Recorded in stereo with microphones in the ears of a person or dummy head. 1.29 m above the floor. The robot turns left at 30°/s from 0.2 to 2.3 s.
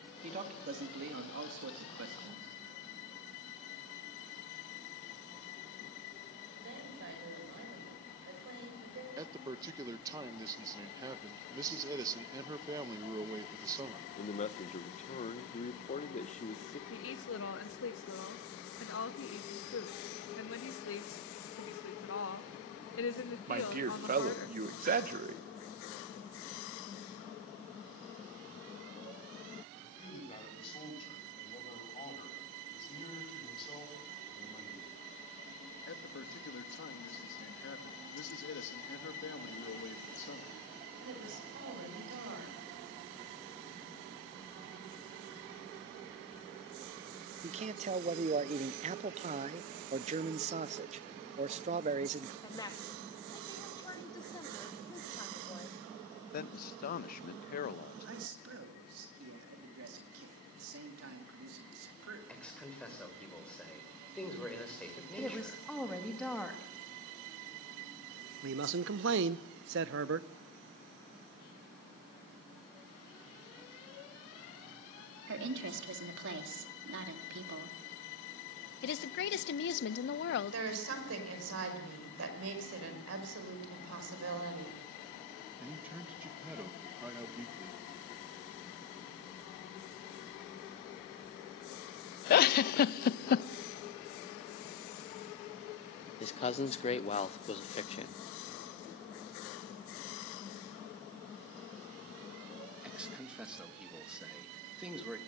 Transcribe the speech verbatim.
He talked pleasantly on all sorts of questions. At the particular time this incident happened, Missus Edison and her family were away for the summer. When the messenger returned, he reported that she was sick. He eats little and sleeps little, and all he eats is food. And when he sleeps, if he sleeps at all, it is in the field. My dear fellow, you exaggerate. Really that of the soldier, the lover of honor, is nearer to himself than money. At the particular time this incident happened, Missus Edison and her family were away for the summer. It was already dark. You can't tell whether you are eating apple pie or German sausage or strawberries and... And that's twenty December, this time it was. Then astonishment paralyzed. I suppose he had been dressing Kate at the same time producing his fruit. Ex confesso, he will say. Things were in a state of nature. It was already dark. We mustn't complain, said Herbert. Her interest was in the place, not in the people. It is the greatest amusement in the world. There is something inside me that makes it an absolute impossibility. And he turned to Geppetto, who cried out weakly. His cousin's great wealth was a fiction. Ex confesso, he will say. Things were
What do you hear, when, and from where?
0.2 s a man speaking: 40° right, 2.5 m; by 2.5 s 100° right, 2.5 m
6.6 s a woman speaking: 60° right (ahead or behind), 7.5 m
9.2 s a man speaking: 20° right (ahead or behind), 0.8 m
14.2 s a man speaking: 40° left (ahead or behind), 1.0 m
16.9 s a woman speaking: 65° left (ahead or behind), 1.0 m
23.5 s a man speaking: 45° right (ahead or behind), 1.3 m
30.0 s a man speaking: 30° left (ahead or behind), 8 m
35.9 s a man speaking: 65° left (ahead or behind), 2 m
41.0 s a woman speaking: 65° right (ahead or behind), 8.5 m
47.4 s a man speaking: 30° right (ahead or behind), 0.5 m
52.4 s a woman speaking: 20° left (ahead or behind), 2.5 m
56.3 s a man speaking: 55° left (ahead or behind), 0.8 m
58.0 s a man speaking: 75° right (ahead or behind), 2.5 m
62.3 s a man speaking: 5° left (ahead or behind), 4 m
65.2 s a woman speaking: 5° left (ahead or behind), 1.9 m
68.4 s a man speaking: 65° right (ahead or behind), 0.9 m
75.3 s a woman speaking: 70° right (ahead or behind), 2.5 m
78.8 s a woman speaking: 60° left (ahead or behind), 0.7 m
80.5 s a woman speaking: 85° right, 5 m
85.6 s a man speaking: 10° right (ahead or behind), 1.5 m
92.3 s a giggle: 50° left (ahead or behind), 0.6 m
96.2 s a man speaking: 30° left (ahead or behind), 0.6 m
102.8 s a man speaking: 5° right (ahead or behind), 2 m